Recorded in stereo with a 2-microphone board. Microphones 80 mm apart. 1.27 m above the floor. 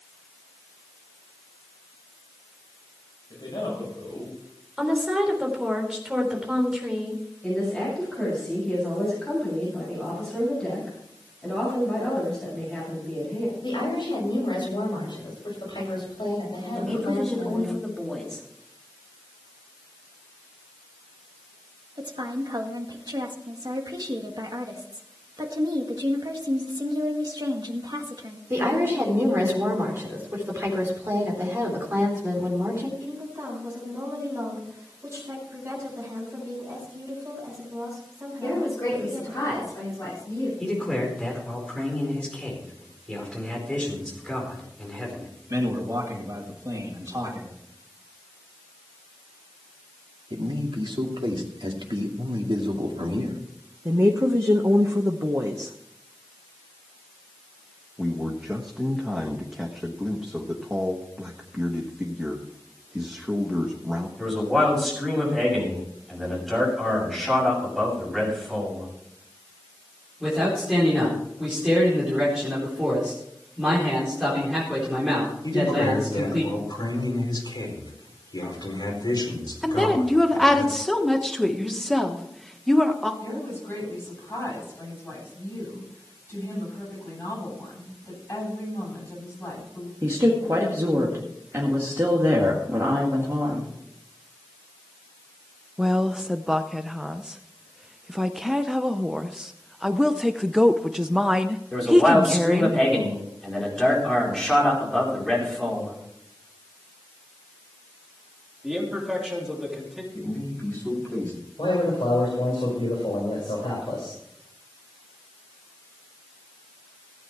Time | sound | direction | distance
3.3 | a man speaking | 65° left (ahead or behind) | 5.5 m
4.8 | a woman speaking | 10° right (ahead or behind) | 3.5 m
7.4 | a woman speaking | 10° left (ahead or behind) | 7 m
13.6 | a woman speaking | 70° left (ahead or behind) | 7.5 m
16.7 | a woman speaking | 5° left (ahead or behind) | 3 m
22.0 | a woman speaking | 55° right (ahead or behind) | 1.7 m
28.5 | a woman speaking | 30° right (ahead or behind) | 4 m
33.0 | a woman speaking | 35° right (ahead or behind) | 6.5 m
38.4 | a woman speaking | 40° left (ahead or behind) | 4.5 m
40.6 | a man speaking | 10° left (ahead or behind) | 4.5 m
45.5 | a man speaking | 35° right (ahead or behind) | 3 m
50.3 | a man speaking | 85° right | 2 m
53.9 | a woman speaking | 35° right (ahead or behind) | 0.9 m
58.0 | a man speaking | 15° right (ahead or behind) | 1.3 m
64.2 | a man speaking | centre (ahead or behind) | 7 m
70.2 | a man speaking | 10° right (ahead or behind) | 4 m
75.4 | a man speaking | 60° left (ahead or behind) | 4.5 m
79.6 | a woman speaking | 10° left (ahead or behind) | 1.5 m
83.2 | a woman speaking | 30° left (ahead or behind) | 9.5 m
90.0 | a woman speaking | 35° right (ahead or behind) | 2.0 m
95.8 | a woman speaking | 10° right (ahead or behind) | 0.5 m
101.7 | a man speaking | 5° left (ahead or behind) | 4.5 m
108.6 | a man speaking | 10° right (ahead or behind) | 3.5 m
110.1 | a man speaking | 25° left (ahead or behind) | 8 m
111.6 | a man speaking | 85° left | 5 m